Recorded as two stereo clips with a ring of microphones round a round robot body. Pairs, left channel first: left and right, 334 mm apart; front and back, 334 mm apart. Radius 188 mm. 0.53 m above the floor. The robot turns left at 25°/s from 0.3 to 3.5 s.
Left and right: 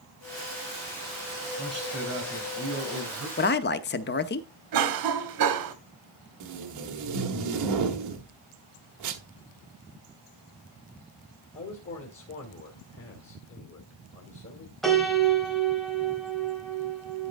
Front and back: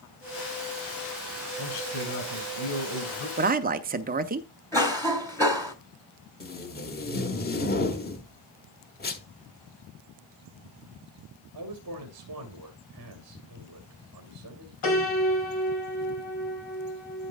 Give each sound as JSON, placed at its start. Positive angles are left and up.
{"t": 1.6, "sound": "a man speaking", "azimuth_deg": 0, "distance_m": 7.5}
{"t": 3.4, "sound": "a man speaking", "azimuth_deg": 135, "distance_m": 0.7}
{"t": 4.7, "sound": "a cough", "azimuth_deg": -80, "distance_m": 1.6}
{"t": 6.4, "sound": "tape being pulled", "azimuth_deg": -60, "distance_m": 1.6}
{"t": 11.5, "sound": "a man speaking", "azimuth_deg": 140, "distance_m": 1.9}
{"t": 14.8, "sound": "a piano", "azimuth_deg": 0, "distance_m": 4.0}